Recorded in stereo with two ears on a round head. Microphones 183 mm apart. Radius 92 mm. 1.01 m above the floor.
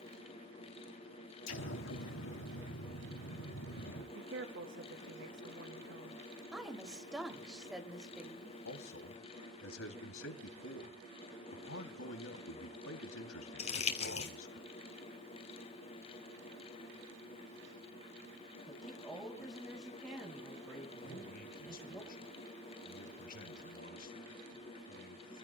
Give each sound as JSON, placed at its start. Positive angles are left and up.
{"t": 1.5, "sound": "an explosion", "side_deg": 70, "distance_m": 3.0}
{"t": 4.2, "sound": "a woman speaking", "side_deg": -65, "distance_m": 1.5}
{"t": 6.5, "sound": "a woman speaking", "side_deg": -5, "distance_m": 2.5}
{"t": 8.7, "sound": "a man speaking", "side_deg": 70, "distance_m": 2.5}
{"t": 13.6, "sound": "crumpling", "side_deg": 35, "distance_m": 3.0}
{"t": 18.7, "sound": "a woman speaking", "side_deg": -5, "distance_m": 9.5}
{"t": 21.0, "sound": "a man speaking", "side_deg": 50, "distance_m": 5.0}